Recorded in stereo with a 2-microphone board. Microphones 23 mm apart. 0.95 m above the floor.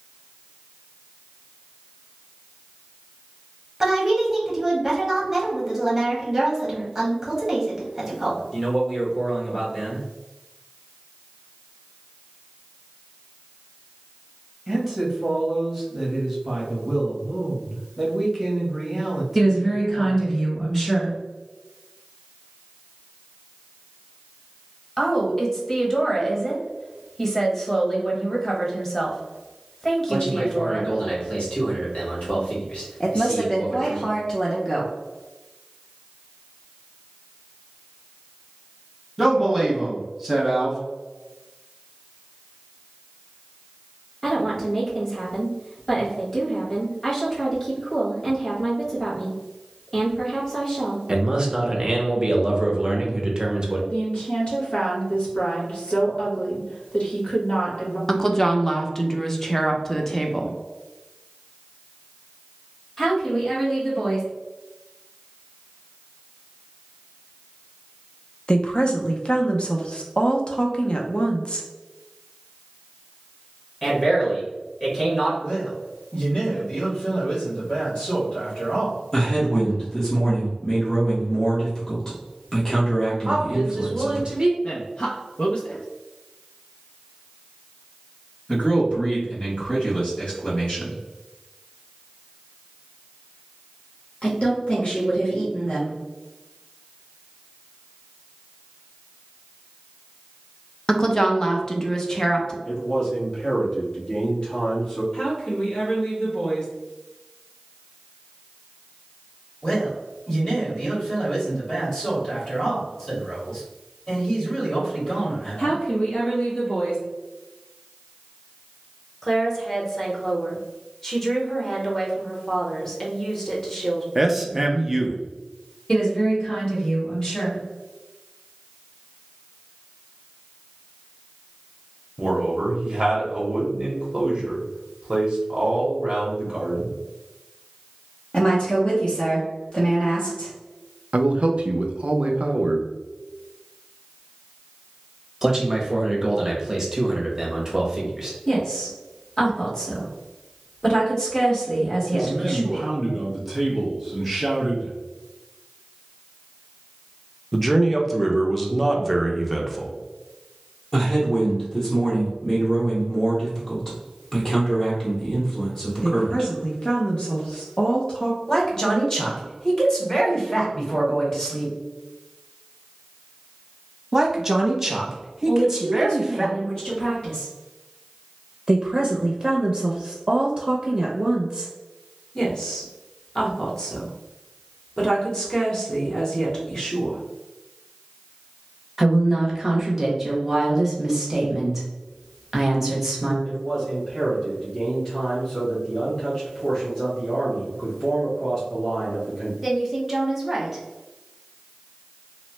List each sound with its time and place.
3.8 s a woman speaking: 10° right (ahead or behind), 1.1 m
8.5 s a man speaking: 15° left (ahead or behind), 1.1 m
14.7 s a man speaking: centre (ahead or behind), 1.1 m
19.4 s a woman speaking: 10° left (ahead or behind), 1.0 m
25.0 s a woman speaking: 20° left (ahead or behind), 0.9 m
30.1 s a man speaking: 65° left (ahead or behind), 1.5 m
33.0 s a woman speaking: 15° left (ahead or behind), 0.6 m
39.2 s a man speaking: centre (ahead or behind), 1.3 m
44.2 s a woman speaking: 20° left (ahead or behind), 1.7 m
51.1 s a man speaking: 35° right (ahead or behind), 0.6 m
53.9 s a woman speaking: 60° left (ahead or behind), 1.2 m
58.1 s a woman speaking: 15° left (ahead or behind), 0.5 m
63.0 s a woman speaking: 30° left (ahead or behind), 1.3 m
68.5 s a woman speaking: 50° left (ahead or behind), 0.5 m
73.8 s a man speaking: 20° left (ahead or behind), 1.5 m
75.4 s a man speaking: 60° left (ahead or behind), 1.4 m
79.1 s a man speaking: 25° left (ahead or behind), 0.9 m
83.2 s a woman speaking: 40° right (ahead or behind), 1.0 m
84.6 s a man speaking: 55° left (ahead or behind), 0.6 m
88.5 s a man speaking: 55° left (ahead or behind), 1.8 m
94.2 s a woman speaking: 55° left (ahead or behind), 1.0 m
100.9 s a woman speaking: 25° left (ahead or behind), 0.5 m
102.7 s a man speaking: 40° left (ahead or behind), 1.4 m
105.1 s a woman speaking: 55° left (ahead or behind), 1.5 m
109.6 s a man speaking: 30° left (ahead or behind), 2.0 m
115.6 s a woman speaking: 65° left (ahead or behind), 1.9 m
119.2 s a woman speaking: 15° left (ahead or behind), 0.9 m
124.2 s a man speaking: 5° right (ahead or behind), 0.6 m
125.9 s a woman speaking: 35° left (ahead or behind), 1.5 m
132.2 s a man speaking: 30° right (ahead or behind), 0.9 m
138.3 s a woman speaking: 50° left (ahead or behind), 0.7 m
141.1 s a man speaking: 65° right (ahead or behind), 0.5 m
145.4 s a man speaking: 20° right (ahead or behind), 0.8 m
148.5 s a woman speaking: 35° left (ahead or behind), 1.5 m
152.1 s a man speaking: centre (ahead or behind), 1.3 m
157.5 s a man speaking: centre (ahead or behind), 0.6 m
160.9 s a man speaking: 20° left (ahead or behind), 0.9 m
166.0 s a woman speaking: 50° left (ahead or behind), 0.7 m
168.5 s a man speaking: 30° left (ahead or behind), 1.1 m
174.1 s a man speaking: 20° right (ahead or behind), 0.7 m
175.5 s a woman speaking: 50° left (ahead or behind), 1.4 m
178.7 s a woman speaking: 35° right (ahead or behind), 0.5 m
182.3 s a woman speaking: 30° left (ahead or behind), 1.0 m
189.0 s a woman speaking: 15° right (ahead or behind), 0.9 m
193.4 s a man speaking: 15° left (ahead or behind), 1.4 m
199.6 s a woman speaking: 10° right (ahead or behind), 0.9 m